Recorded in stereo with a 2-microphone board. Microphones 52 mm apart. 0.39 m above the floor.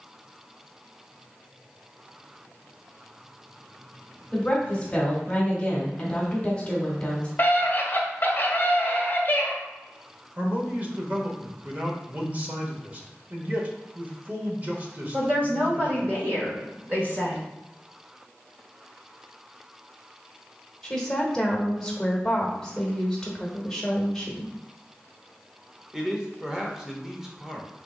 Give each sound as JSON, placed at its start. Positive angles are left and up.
{"t": 4.3, "sound": "a woman speaking", "side_deg": 20, "distance_m": 1.5}
{"t": 7.4, "sound": "a scream", "side_deg": 40, "distance_m": 1.2}
{"t": 10.4, "sound": "a man speaking", "side_deg": -30, "distance_m": 0.9}
{"t": 15.1, "sound": "a woman speaking", "side_deg": -40, "distance_m": 1.5}
{"t": 20.8, "sound": "a woman speaking", "side_deg": 10, "distance_m": 1.2}
{"t": 25.9, "sound": "a man speaking", "side_deg": -10, "distance_m": 0.8}